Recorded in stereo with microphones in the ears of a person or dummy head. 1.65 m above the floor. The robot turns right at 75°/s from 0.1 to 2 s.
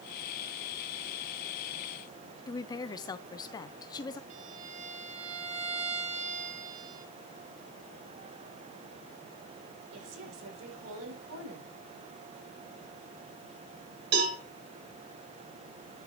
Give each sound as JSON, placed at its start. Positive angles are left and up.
{"t": 2.5, "sound": "a woman speaking", "side_deg": 25, "distance_m": 0.8}
{"t": 4.3, "sound": "a violin", "side_deg": -45, "distance_m": 3.5}
{"t": 9.9, "sound": "a woman speaking", "side_deg": -80, "distance_m": 6.5}
{"t": 14.1, "sound": "a cowbell", "side_deg": -70, "distance_m": 7.0}